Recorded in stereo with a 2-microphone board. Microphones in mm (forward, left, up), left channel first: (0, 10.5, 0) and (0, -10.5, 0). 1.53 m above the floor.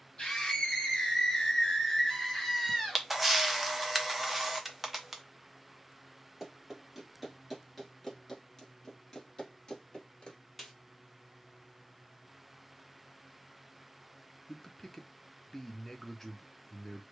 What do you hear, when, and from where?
0.2 s a scream: 50° left (ahead or behind), 1.2 m; by 3.0 s 10° right (ahead or behind), 1.6 m
2.7 s a camera shutter: 5° right (ahead or behind), 0.7 m
6.4 s running footsteps: 15° right (ahead or behind), 1.9 m; by 10.4 s 40° left (ahead or behind), 1.8 m
10.6 s a snare drum: centre (ahead or behind), 1.2 m
14.5 s a man speaking: 10° left (ahead or behind), 0.7 m